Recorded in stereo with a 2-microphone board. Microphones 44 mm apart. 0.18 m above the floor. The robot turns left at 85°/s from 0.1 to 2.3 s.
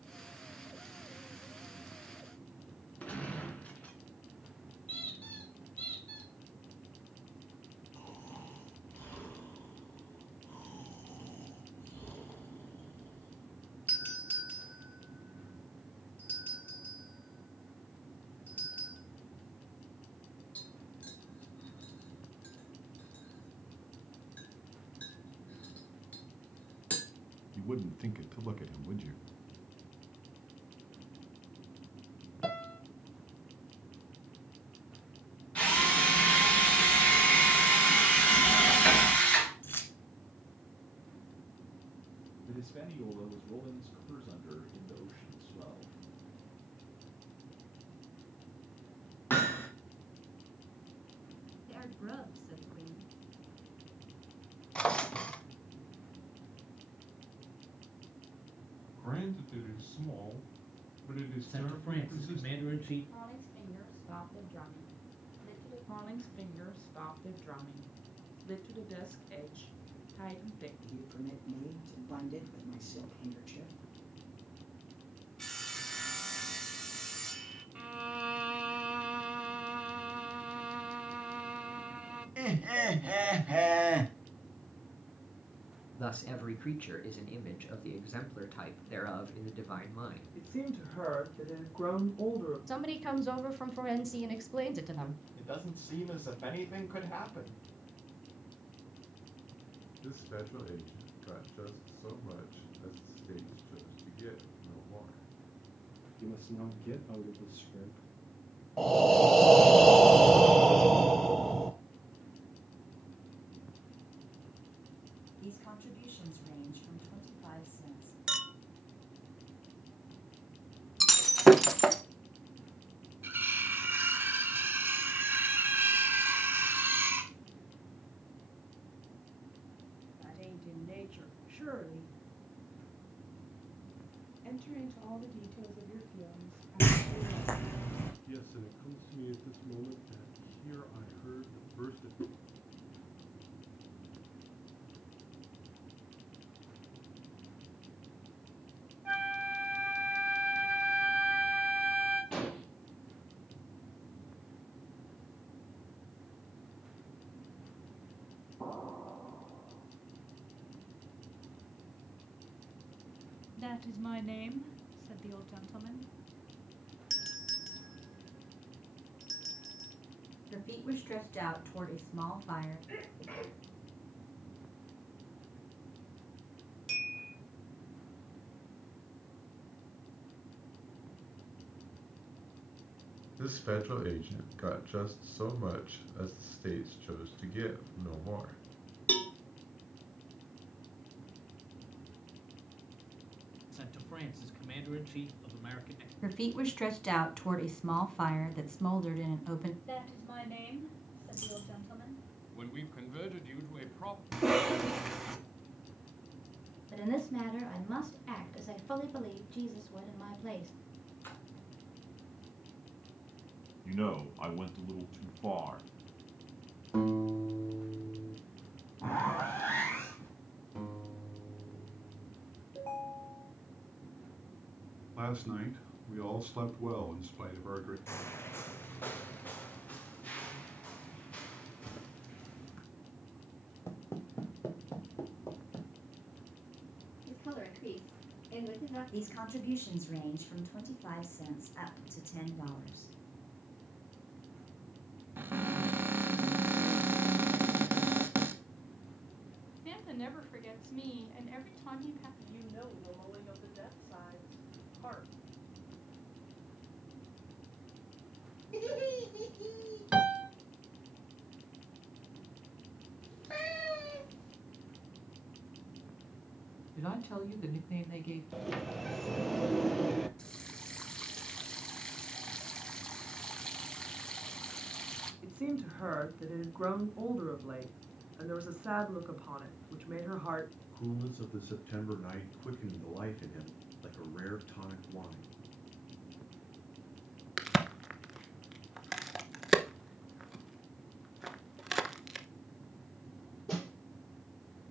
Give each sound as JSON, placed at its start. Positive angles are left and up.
{"t": 3.0, "sound": "a gunshot", "side_deg": 30, "distance_m": 1.7}
{"t": 4.9, "sound": "a squeak", "side_deg": 30, "distance_m": 3.5}
{"t": 8.0, "sound": "snoring", "side_deg": 55, "distance_m": 3.5}
{"t": 13.9, "sound": "a doorbell", "side_deg": 40, "distance_m": 5.5}
{"t": 20.6, "sound": "tapping", "side_deg": 35, "distance_m": 2.5}
{"t": 27.6, "sound": "a man speaking", "side_deg": -20, "distance_m": 1.0}
{"t": 32.4, "sound": "a piano", "side_deg": 20, "distance_m": 1.2}
{"t": 35.5, "sound": "a drill", "side_deg": 30, "distance_m": 3.0}
{"t": 39.6, "sound": "keys jangling", "side_deg": 55, "distance_m": 1.4}
{"t": 42.5, "sound": "a man speaking", "side_deg": 0, "distance_m": 2.5}
{"t": 49.3, "sound": "hammering", "side_deg": 55, "distance_m": 2.5}
{"t": 51.7, "sound": "a woman speaking", "side_deg": -15, "distance_m": 3.0}
{"t": 54.8, "sound": "a drawer", "side_deg": 25, "distance_m": 0.8}
{"t": 59.0, "sound": "a man speaking", "side_deg": 30, "distance_m": 5.0}
{"t": 61.5, "sound": "a man speaking", "side_deg": 40, "distance_m": 3.0}
{"t": 63.1, "sound": "a woman speaking", "side_deg": 40, "distance_m": 4.0}
{"t": 65.9, "sound": "a woman speaking", "side_deg": 25, "distance_m": 2.5}
{"t": 70.8, "sound": "a man speaking", "side_deg": 0, "distance_m": 3.5}
{"t": 75.4, "sound": "sawing", "side_deg": 10, "distance_m": 0.7}
{"t": 77.8, "sound": "a violin", "side_deg": -25, "distance_m": 0.5}
{"t": 82.4, "sound": "laughter", "side_deg": -30, "distance_m": 1.3}
{"t": 86.0, "sound": "a man speaking", "side_deg": 35, "distance_m": 1.8}
{"t": 90.3, "sound": "a woman speaking", "side_deg": 35, "distance_m": 4.0}
{"t": 92.7, "sound": "a woman speaking", "side_deg": 0, "distance_m": 1.0}
{"t": 95.3, "sound": "a man speaking", "side_deg": 50, "distance_m": 5.5}
{"t": 100.0, "sound": "a man speaking", "side_deg": 60, "distance_m": 2.0}
{"t": 106.2, "sound": "a man speaking", "side_deg": 40, "distance_m": 4.5}
{"t": 108.8, "sound": "breathing", "side_deg": 5, "distance_m": 1.2}
{"t": 115.4, "sound": "a woman speaking", "side_deg": 50, "distance_m": 5.5}
{"t": 118.3, "sound": "a clink", "side_deg": -20, "distance_m": 0.6}
{"t": 121.0, "sound": "breaking glass", "side_deg": 5, "distance_m": 0.9}
{"t": 123.2, "sound": "cutlery clinking", "side_deg": -50, "distance_m": 1.2}
{"t": 130.2, "sound": "a woman speaking", "side_deg": -20, "distance_m": 1.8}
{"t": 134.4, "sound": "a woman speaking", "side_deg": 25, "distance_m": 3.5}
{"t": 136.8, "sound": "a whoosh", "side_deg": 65, "distance_m": 2.5}
{"t": 138.3, "sound": "a man speaking", "side_deg": 50, "distance_m": 2.0}
{"t": 142.2, "sound": "a whoosh", "side_deg": 50, "distance_m": 2.0}
{"t": 149.1, "sound": "a flute", "side_deg": -25, "distance_m": 3.5}
{"t": 152.3, "sound": "an explosion", "side_deg": 20, "distance_m": 3.5}
{"t": 158.6, "sound": "an explosion", "side_deg": 40, "distance_m": 5.0}
{"t": 163.6, "sound": "a woman speaking", "side_deg": 5, "distance_m": 1.4}
{"t": 167.1, "sound": "a doorbell", "side_deg": 5, "distance_m": 1.8}
{"t": 170.5, "sound": "a woman speaking", "side_deg": 55, "distance_m": 3.0}
{"t": 172.9, "sound": "a sneeze", "side_deg": 30, "distance_m": 4.5}
{"t": 176.9, "sound": "a bell", "side_deg": 10, "distance_m": 2.5}
{"t": 183.4, "sound": "a man speaking", "side_deg": -35, "distance_m": 2.0}
{"t": 189.1, "sound": "a cowbell", "side_deg": 40, "distance_m": 0.8}
{"t": 193.7, "sound": "a man speaking", "side_deg": 0, "distance_m": 1.6}
{"t": 196.2, "sound": "a woman speaking", "side_deg": 15, "distance_m": 1.4}
{"t": 199.8, "sound": "a woman speaking", "side_deg": 40, "distance_m": 5.5}
{"t": 201.2, "sound": "a dropped coin", "side_deg": 35, "distance_m": 1.8}
{"t": 202.6, "sound": "a man speaking", "side_deg": 10, "distance_m": 1.1}
{"t": 204.3, "sound": "a cough", "side_deg": -5, "distance_m": 1.8}
{"t": 206.9, "sound": "a woman speaking", "side_deg": 20, "distance_m": 3.5}
{"t": 211.2, "sound": "a splash", "side_deg": 55, "distance_m": 1.8}
{"t": 213.8, "sound": "a man speaking", "side_deg": -5, "distance_m": 1.2}
{"t": 216.9, "sound": "a guitar", "side_deg": 25, "distance_m": 3.5}
{"t": 219.0, "sound": "a zipper", "side_deg": 55, "distance_m": 3.5}
{"t": 220.8, "sound": "a guitar", "side_deg": 10, "distance_m": 4.5}
{"t": 222.8, "sound": "a ringtone", "side_deg": 65, "distance_m": 2.0}
{"t": 225.2, "sound": "a man speaking", "side_deg": -30, "distance_m": 1.7}
{"t": 228.1, "sound": "footsteps", "side_deg": 80, "distance_m": 0.6}
{"t": 233.9, "sound": "footsteps", "side_deg": 85, "distance_m": 1.8}
{"t": 237.3, "sound": "a woman speaking", "side_deg": 55, "distance_m": 4.5}
{"t": 239.1, "sound": "a woman speaking", "side_deg": 65, "distance_m": 2.5}
{"t": 245.4, "sound": "a cupboard door", "side_deg": -55, "distance_m": 0.8}
{"t": 249.8, "sound": "a woman speaking", "side_deg": 25, "distance_m": 1.3}
{"t": 252.4, "sound": "a woman speaking", "side_deg": 50, "distance_m": 5.5}
{"t": 258.7, "sound": "laughter", "side_deg": 30, "distance_m": 4.0}
{"t": 260.1, "sound": "a piano", "side_deg": -20, "distance_m": 1.7}
{"t": 263.2, "sound": "a cat meowing", "side_deg": 20, "distance_m": 2.5}
{"t": 267.0, "sound": "a woman speaking", "side_deg": 40, "distance_m": 1.9}
{"t": 268.5, "sound": "a sliding door", "side_deg": 5, "distance_m": 0.7}
{"t": 270.4, "sound": "a running tap", "side_deg": 20, "distance_m": 0.9}
{"t": 275.4, "sound": "a woman speaking", "side_deg": -30, "distance_m": 1.5}
{"t": 280.8, "sound": "a man speaking", "side_deg": 45, "distance_m": 3.0}
{"t": 287.6, "sound": "a crack", "side_deg": -5, "distance_m": 0.8}
{"t": 293.7, "sound": "a snare drum", "side_deg": 15, "distance_m": 4.5}